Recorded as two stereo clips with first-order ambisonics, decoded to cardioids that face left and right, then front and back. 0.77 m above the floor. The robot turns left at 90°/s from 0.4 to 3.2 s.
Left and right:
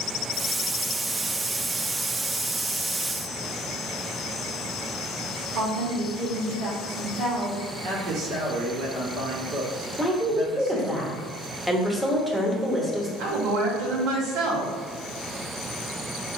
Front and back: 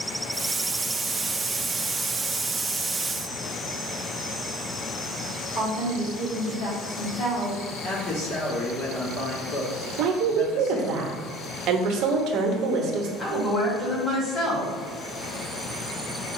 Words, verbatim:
Often these students got some salary. Half his salary went on buying books. Why didn't you think of that? And Priscilla turned to the list of... I will go after them myself.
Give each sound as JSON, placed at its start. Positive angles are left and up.
{"t": 5.5, "sound": "a woman speaking", "azimuth_deg": -65, "distance_m": 2.0}
{"t": 7.8, "sound": "a man speaking", "azimuth_deg": -45, "distance_m": 1.3}
{"t": 10.0, "sound": "a woman speaking", "azimuth_deg": 180, "distance_m": 0.8}
{"t": 13.2, "sound": "a woman speaking", "azimuth_deg": -65, "distance_m": 1.4}